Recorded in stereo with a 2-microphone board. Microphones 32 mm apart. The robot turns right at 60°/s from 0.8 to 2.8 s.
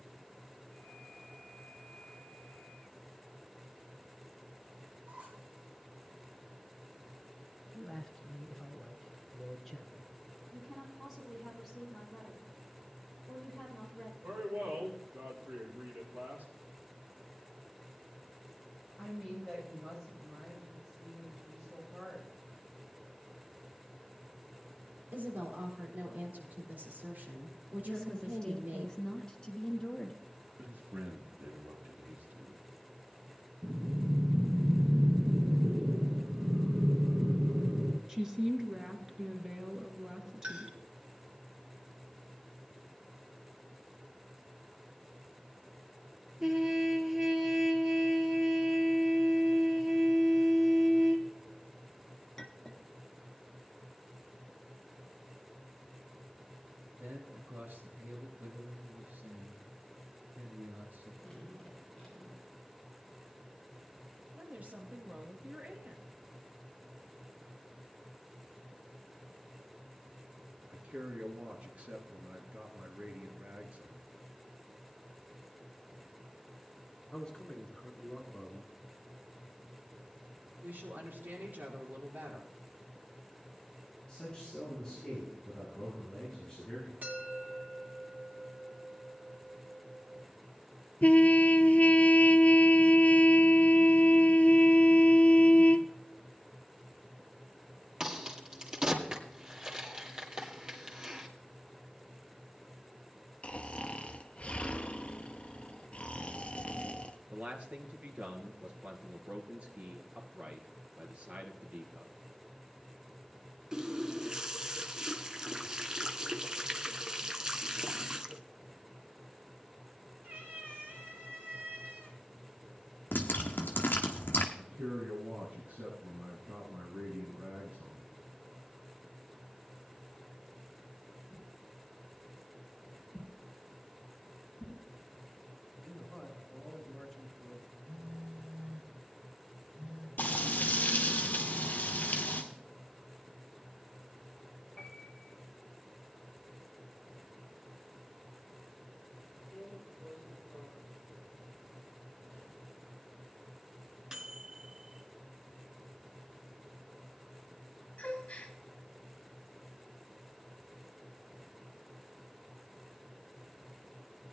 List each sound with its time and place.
5.1 s a squeak: 30° right (ahead or behind), 7.5 m
7.7 s a man speaking: 10° left (ahead or behind), 1.3 m
10.5 s a woman speaking: centre (ahead or behind), 4 m
14.2 s a man speaking: 65° right (ahead or behind), 5 m
19.0 s a woman speaking: centre (ahead or behind), 8 m
25.1 s a woman speaking: 60° right (ahead or behind), 4 m
27.9 s a woman speaking: 20° left (ahead or behind), 1.2 m
30.6 s a man speaking: 55° right (ahead or behind), 3 m
33.6 s breathing: 25° right (ahead or behind), 0.8 m
38.1 s a woman speaking: 20° right (ahead or behind), 1.6 m
40.4 s a clink: 35° right (ahead or behind), 1.4 m
46.4 s a trumpet: 20° right (ahead or behind), 2 m
52.4 s a clink: 15° left (ahead or behind), 1.1 m
57.0 s a man speaking: 65° right (ahead or behind), 3.5 m
61.2 s dripping: 5° left (ahead or behind), 5.5 m
64.4 s a woman speaking: 45° right (ahead or behind), 2.5 m
70.7 s a man speaking: 45° right (ahead or behind), 2 m
77.1 s a man speaking: 25° left (ahead or behind), 1.5 m
80.6 s a woman speaking: 65° right (ahead or behind), 4 m
84.1 s a man speaking: 20° left (ahead or behind), 7.5 m
87.0 s a bell: 65° right (ahead or behind), 3.5 m
91.0 s a trumpet: 50° left (ahead or behind), 0.6 m
98.0 s a crack: 25° right (ahead or behind), 2 m
103.4 s snoring: 40° left (ahead or behind), 0.8 m
107.3 s a man speaking: 40° right (ahead or behind), 1.8 m
113.7 s a running tap: 15° right (ahead or behind), 0.7 m
120.2 s a cat meowing: 60° right (ahead or behind), 6 m
123.1 s dripping: 80° left, 1.2 m
124.5 s a man speaking: 45° right (ahead or behind), 6.5 m
131.3 s a whoosh: 15° left (ahead or behind), 5 m
135.8 s a man speaking: 15° left (ahead or behind), 2.0 m
137.8 s a phone buzzing: 25° right (ahead or behind), 4.5 m
140.2 s frying: 60° left (ahead or behind), 1.7 m
144.8 s a piano: 15° left (ahead or behind), 4 m
149.5 s a drawer: 25° left (ahead or behind), 7.5 m
154.1 s a microwave: 15° right (ahead or behind), 1.1 m
158.0 s a gasp: 45° left (ahead or behind), 1.9 m